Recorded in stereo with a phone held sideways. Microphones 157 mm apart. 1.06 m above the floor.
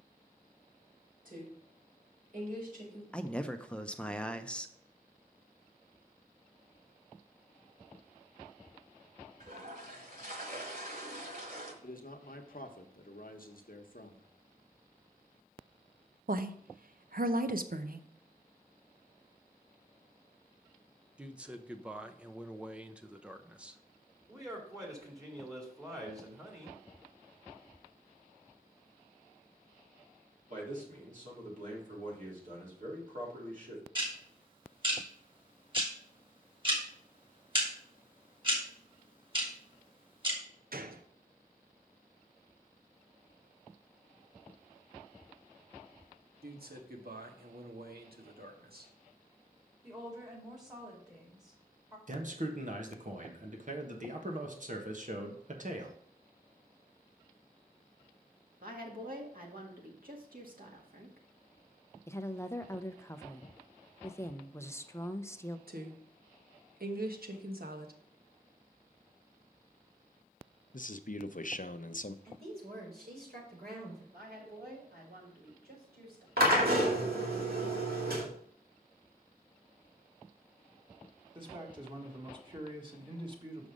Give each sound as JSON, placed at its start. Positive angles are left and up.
{"t": 1.2, "sound": "a woman speaking", "side_deg": -65, "distance_m": 4.5}
{"t": 3.1, "sound": "a man speaking", "side_deg": 5, "distance_m": 0.6}
{"t": 9.4, "sound": "a toilet flushing", "side_deg": -60, "distance_m": 1.5}
{"t": 11.8, "sound": "a man speaking", "side_deg": 65, "distance_m": 1.0}
{"t": 16.3, "sound": "a woman speaking", "side_deg": -65, "distance_m": 0.6}
{"t": 21.2, "sound": "a man speaking", "side_deg": -10, "distance_m": 0.6}
{"t": 24.3, "sound": "a man speaking", "side_deg": -20, "distance_m": 2.0}
{"t": 30.5, "sound": "a man speaking", "side_deg": -55, "distance_m": 3.0}
{"t": 34.0, "sound": "ticking", "side_deg": -30, "distance_m": 2.5}
{"t": 40.7, "sound": "a gunshot", "side_deg": -70, "distance_m": 0.6}
{"t": 46.4, "sound": "a man speaking", "side_deg": -80, "distance_m": 1.4}
{"t": 49.8, "sound": "a woman speaking", "side_deg": -30, "distance_m": 3.0}
{"t": 52.1, "sound": "a man speaking", "side_deg": -55, "distance_m": 1.2}
{"t": 58.6, "sound": "a woman speaking", "side_deg": -65, "distance_m": 1.8}
{"t": 62.1, "sound": "a woman speaking", "side_deg": 15, "distance_m": 0.6}
{"t": 65.7, "sound": "a woman speaking", "side_deg": -70, "distance_m": 1.2}
{"t": 70.7, "sound": "a man speaking", "side_deg": 60, "distance_m": 0.5}
{"t": 72.2, "sound": "a woman speaking", "side_deg": -85, "distance_m": 4.5}
{"t": 74.1, "sound": "a woman speaking", "side_deg": -85, "distance_m": 4.5}
{"t": 76.4, "sound": "a drill", "side_deg": -75, "distance_m": 2.5}
{"t": 81.3, "sound": "a man speaking", "side_deg": -30, "distance_m": 1.6}